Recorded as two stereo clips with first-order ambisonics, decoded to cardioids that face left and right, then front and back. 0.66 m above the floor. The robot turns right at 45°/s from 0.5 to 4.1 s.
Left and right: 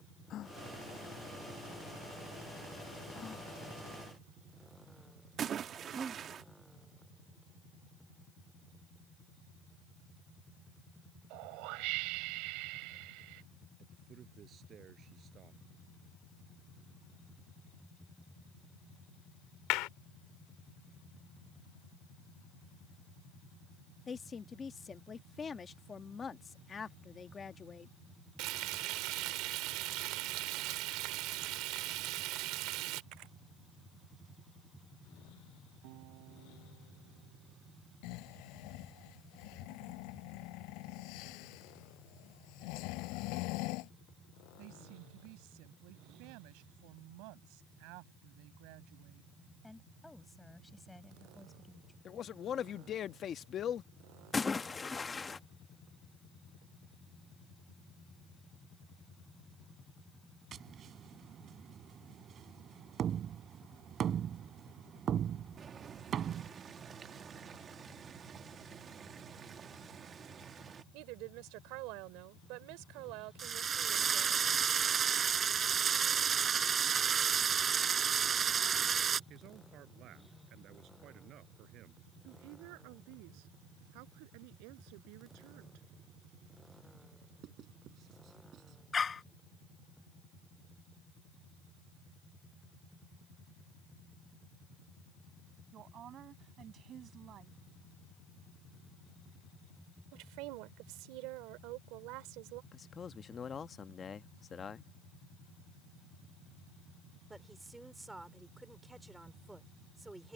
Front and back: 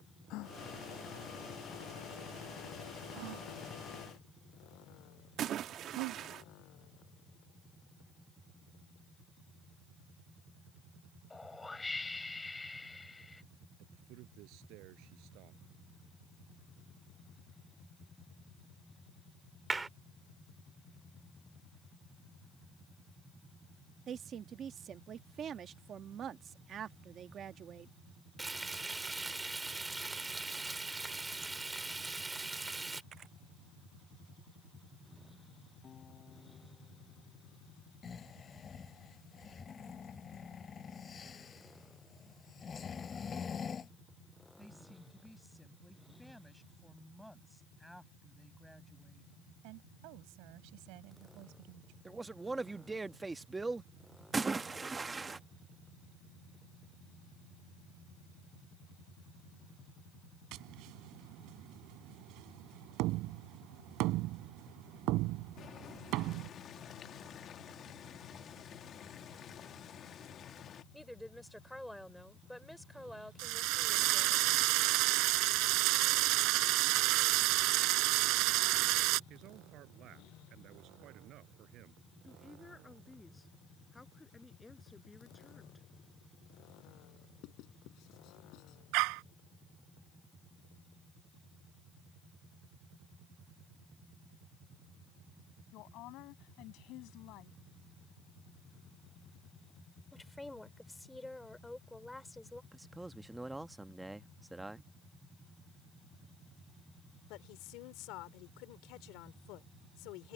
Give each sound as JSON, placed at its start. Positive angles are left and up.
{"t": 0.3, "sound": "a gasp", "azimuth_deg": 35}
{"t": 5.4, "sound": "a splash", "azimuth_deg": -140}
{"t": 11.3, "sound": "a whoosh", "azimuth_deg": -80}
{"t": 13.8, "sound": "a man speaking", "azimuth_deg": -150}
{"t": 19.7, "sound": "a clap", "azimuth_deg": 105}
{"t": 24.1, "sound": "a woman speaking", "azimuth_deg": 150}
{"t": 28.4, "sound": "frying", "azimuth_deg": -105}
{"t": 33.1, "sound": "a camera shutter", "azimuth_deg": -120}
{"t": 35.8, "sound": "a guitar", "azimuth_deg": -70}
{"t": 38.0, "sound": "snoring", "azimuth_deg": 70}
{"t": 44.6, "sound": "a woman speaking", "azimuth_deg": -90}
{"t": 49.6, "sound": "a woman speaking", "azimuth_deg": 175}
{"t": 52.0, "sound": "a man speaking", "azimuth_deg": 110}
{"t": 54.3, "sound": "a splash", "azimuth_deg": 140}
{"t": 60.5, "sound": "tapping", "azimuth_deg": -150}
{"t": 65.6, "sound": "boiling", "azimuth_deg": -40}
{"t": 70.9, "sound": "a woman speaking", "azimuth_deg": -90}
{"t": 73.4, "sound": "a drill", "azimuth_deg": -155}
{"t": 79.3, "sound": "a man speaking", "azimuth_deg": -135}
{"t": 82.2, "sound": "a woman speaking", "azimuth_deg": -85}
{"t": 87.4, "sound": "writing", "azimuth_deg": -40}
{"t": 88.9, "sound": "a dog barking", "azimuth_deg": 160}
{"t": 95.7, "sound": "a woman speaking", "azimuth_deg": -35}
{"t": 100.1, "sound": "a woman speaking", "azimuth_deg": -85}
{"t": 102.7, "sound": "a man speaking", "azimuth_deg": 110}
{"t": 107.3, "sound": "a woman speaking", "azimuth_deg": -5}